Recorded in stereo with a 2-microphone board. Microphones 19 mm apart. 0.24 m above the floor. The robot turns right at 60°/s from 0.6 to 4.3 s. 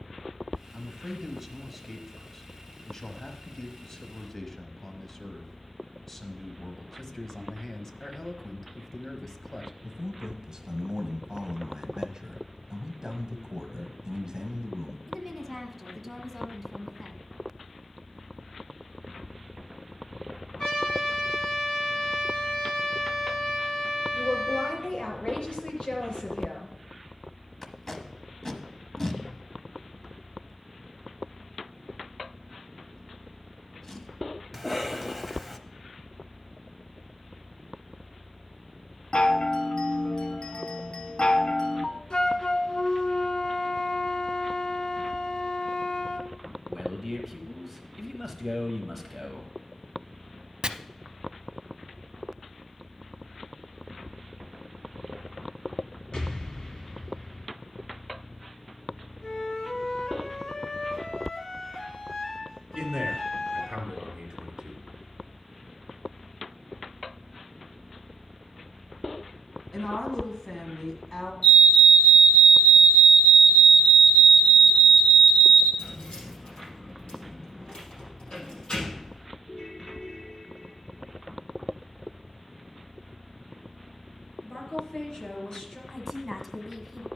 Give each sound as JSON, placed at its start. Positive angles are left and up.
{"t": 0.7, "sound": "a man speaking", "azimuth_deg": -70, "distance_m": 1.0}
{"t": 7.0, "sound": "a man speaking", "side_deg": 25, "distance_m": 1.1}
{"t": 9.8, "sound": "a man speaking", "side_deg": -40, "distance_m": 1.5}
{"t": 15.1, "sound": "a woman speaking", "side_deg": 0, "distance_m": 1.5}
{"t": 20.6, "sound": "a trumpet", "side_deg": 50, "distance_m": 2.5}
{"t": 24.1, "sound": "a woman speaking", "side_deg": 70, "distance_m": 4.5}
{"t": 27.6, "sound": "tape being pulled", "side_deg": 30, "distance_m": 1.1}
{"t": 34.5, "sound": "a cough", "side_deg": 10, "distance_m": 1.0}
{"t": 39.1, "sound": "a chime", "side_deg": 70, "distance_m": 0.7}
{"t": 42.1, "sound": "a flute", "side_deg": 55, "distance_m": 0.8}
{"t": 46.7, "sound": "a man speaking", "side_deg": 0, "distance_m": 1.0}
{"t": 50.6, "sound": "chopping", "side_deg": -55, "distance_m": 0.6}
{"t": 56.1, "sound": "an explosion", "side_deg": 55, "distance_m": 1.9}
{"t": 59.2, "sound": "a flute", "side_deg": 45, "distance_m": 2.5}
{"t": 62.8, "sound": "a man speaking", "side_deg": -40, "distance_m": 1.7}
{"t": 69.7, "sound": "a woman speaking", "side_deg": 25, "distance_m": 2.0}
{"t": 71.4, "sound": "a fire alarm", "side_deg": 30, "distance_m": 4.0}
{"t": 75.8, "sound": "keys jangling", "side_deg": 60, "distance_m": 4.5}
{"t": 79.5, "sound": "a ringtone", "side_deg": 40, "distance_m": 4.0}
{"t": 84.4, "sound": "a woman speaking", "side_deg": 45, "distance_m": 3.0}
{"t": 85.9, "sound": "a woman speaking", "side_deg": 5, "distance_m": 2.0}